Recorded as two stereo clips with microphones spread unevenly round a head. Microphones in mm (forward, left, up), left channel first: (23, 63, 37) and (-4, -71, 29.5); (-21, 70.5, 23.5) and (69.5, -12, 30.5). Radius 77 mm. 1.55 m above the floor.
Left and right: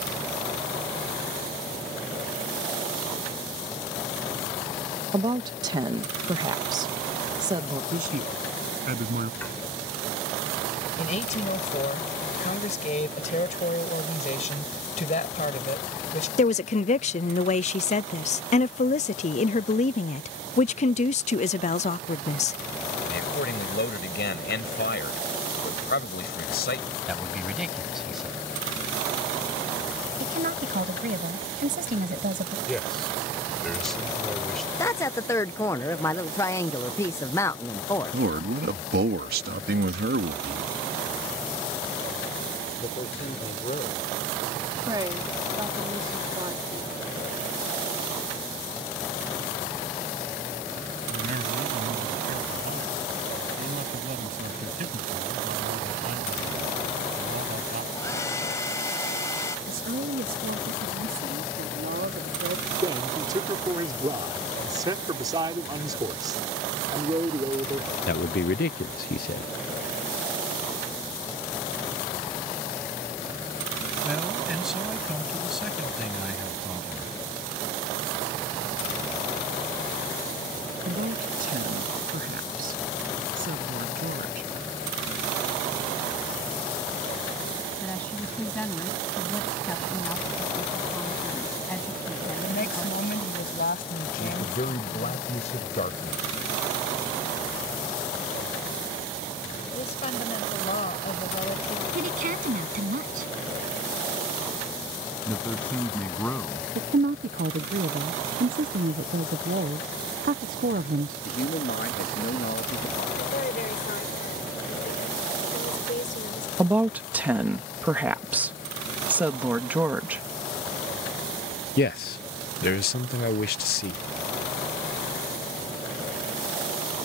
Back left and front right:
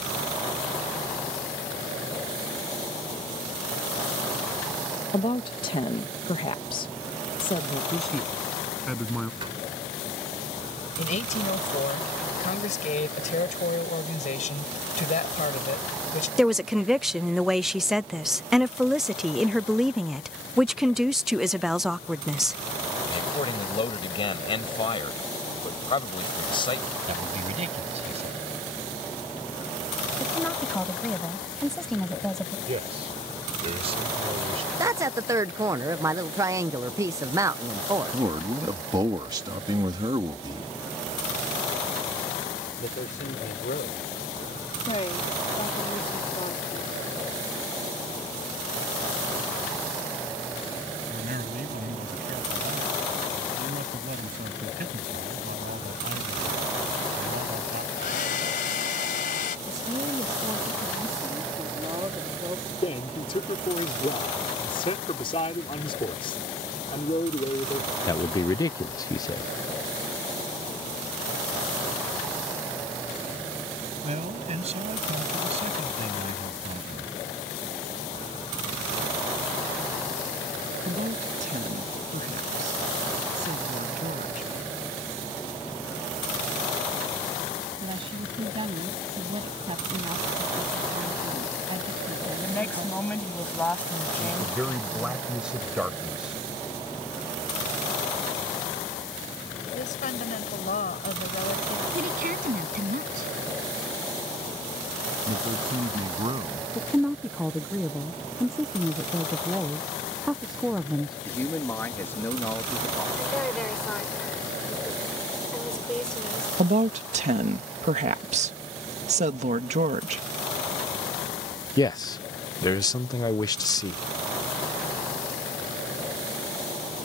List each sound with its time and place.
5.1 s a woman speaking: 165° right
7.9 s a man speaking: 135° right
9.4 s writing: 5° left
11.0 s a man speaking: 120° left
16.4 s a woman speaking: 45° left
23.1 s a man speaking: 90° left
27.1 s a man speaking: 15° right
30.2 s a woman speaking: 135° right
32.7 s a man speaking: 10° right
34.8 s a woman speaking: 15° left
38.1 s a man speaking: 105° right
42.8 s a man speaking: 125° left
44.9 s a woman speaking: 170° right
51.1 s a man speaking: 75° right
58.0 s a hair dryer: 145° left
59.7 s a woman speaking: 110° right
62.8 s a man speaking: 165° right
68.1 s a man speaking: 80° left
74.0 s a man speaking: 15° right
80.8 s a woman speaking: 80° right
87.8 s a woman speaking: straight ahead
92.4 s a woman speaking: 60° left
94.2 s a man speaking: 40° left
99.7 s a woman speaking: 125° left
101.9 s a woman speaking: 75° right
105.3 s a man speaking: straight ahead
106.8 s a woman speaking: 130° right
111.2 s a man speaking: 65° left
113.2 s a woman speaking: 55° left
116.6 s a woman speaking: 25° right
121.8 s a man speaking: 80° left